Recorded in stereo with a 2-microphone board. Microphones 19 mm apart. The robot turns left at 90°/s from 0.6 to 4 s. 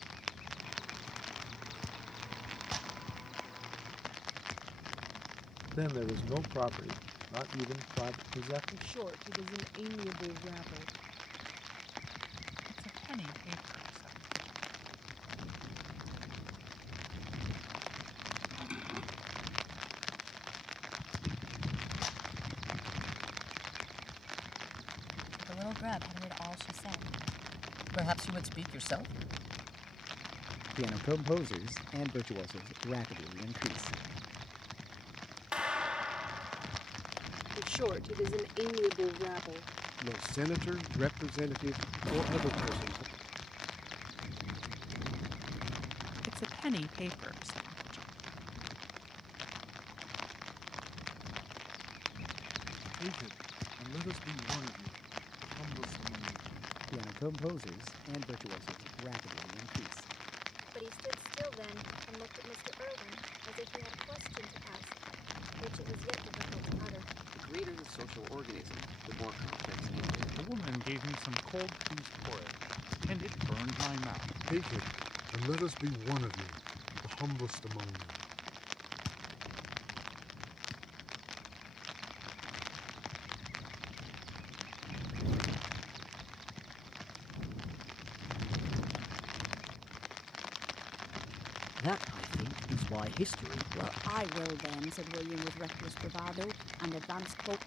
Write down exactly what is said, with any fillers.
Then there was no property, not even private possession. In short, it was an amiable rabble. It's a penny acre, son. The little grub had heard all she said. Perhaps you would speak yourself? Piano composers and virtuosos rapidly increase. In short, it is an amiable rabble. No senator, representative, or other person. It's a penny paper, said John. Take it, and let us be one of you, humblest among you. Piano composers and virtuosos rapidly increase. But he stood still then and looked at Mister Irwin as if he had a question to ask, which it was yet difficult to utter. The greater the social organism, the more complex it is. The woman gave me some cold freeze porridge, and it burned my mouth. Take it, and let us be one of you, the humblest among you. That, I think, is why history... Well, I will then, said William with reckless bravado, and advanced both...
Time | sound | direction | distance
5.8 | a man speaking | 85° right | ?
8.7 | a woman speaking | 55° right (ahead or behind) | ?
12.7 | a woman speaking | 50° right (ahead or behind) | ?
18.5 | a drawer | 75° right (ahead or behind) | ?
25.4 | a woman speaking | 5° left (ahead or behind) | ?
27.9 | a man speaking | 30° left (ahead or behind) | ?
30.8 | a man speaking | 50° left (ahead or behind) | ?
35.5 | a clap | 65° right (ahead or behind) | ?
37.6 | a woman speaking | 55° right (ahead or behind) | ?
40.0 | a man speaking | 45° right (ahead or behind) | ?
42.0 | a sliding door | 35° left (ahead or behind) | ?
46.3 | a woman speaking | 10° right (ahead or behind) | ?
53.0 | a man speaking | 45° left (ahead or behind) | ?
56.9 | a man speaking | 30° left (ahead or behind) | ?
60.7 | a woman speaking | 85° right | ?
67.3 | a man speaking | 55° right (ahead or behind) | ?
70.4 | a man speaking | 60° right (ahead or behind) | ?
74.5 | a man speaking | 65° right (ahead or behind) | ?
91.8 | a man speaking | 75° left (ahead or behind) | ?
93.7 | a woman speaking | 15° right (ahead or behind) | ?